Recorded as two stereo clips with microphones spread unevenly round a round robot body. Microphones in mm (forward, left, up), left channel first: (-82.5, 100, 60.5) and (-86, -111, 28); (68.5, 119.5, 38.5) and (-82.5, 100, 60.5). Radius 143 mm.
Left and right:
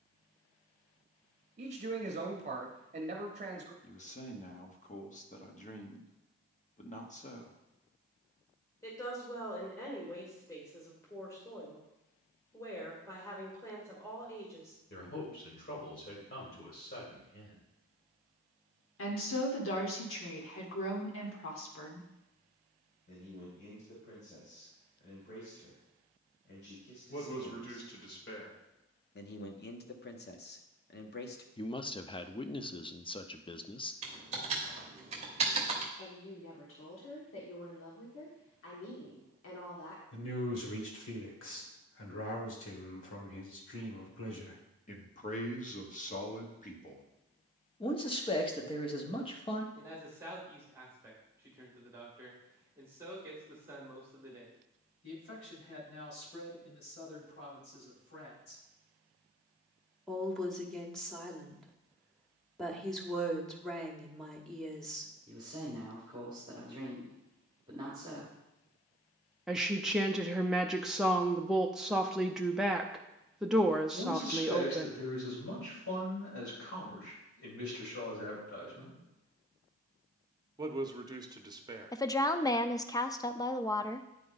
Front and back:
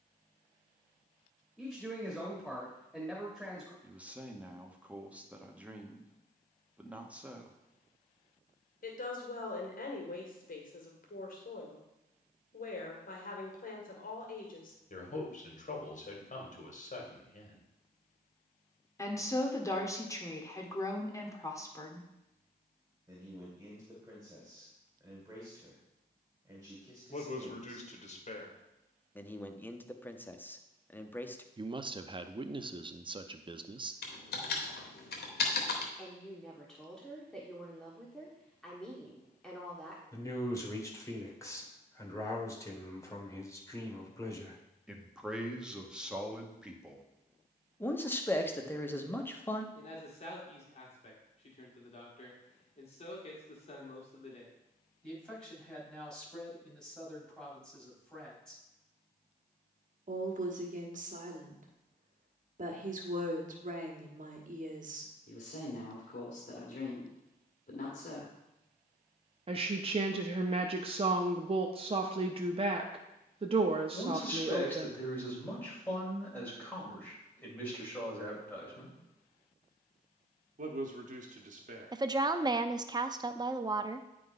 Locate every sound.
1.6 s a man speaking: 75° right, 1.1 m
3.8 s a man speaking: 100° left, 1.1 m
8.8 s a woman speaking: 10° left, 1.8 m
14.9 s a man speaking: 35° left, 2.5 m
19.0 s a woman speaking: 70° left, 1.7 m
23.1 s a man speaking: 120° left, 2.5 m
27.1 s a man speaking: 40° left, 1.9 m
29.1 s a man speaking: 70° left, 0.9 m
31.6 s a man speaking: 150° left, 0.6 m
34.0 s typing on a keyboard: 25° right, 0.7 m
36.0 s a woman speaking: 90° left, 1.6 m
40.1 s a man speaking: 75° left, 2.5 m
44.9 s a man speaking: 95° left, 1.3 m
47.8 s a man speaking: 40° left, 1.0 m
49.8 s a man speaking: 20° right, 1.8 m
55.0 s a man speaking: 90° left, 4 m
60.1 s a woman speaking: 175° right, 1.7 m
65.3 s a man speaking: 25° right, 1.7 m
69.5 s a woman speaking: 160° right, 0.6 m
73.9 s a man speaking: 85° left, 4 m
80.6 s a man speaking: 150° right, 1.0 m
81.9 s a woman speaking: 155° left, 0.5 m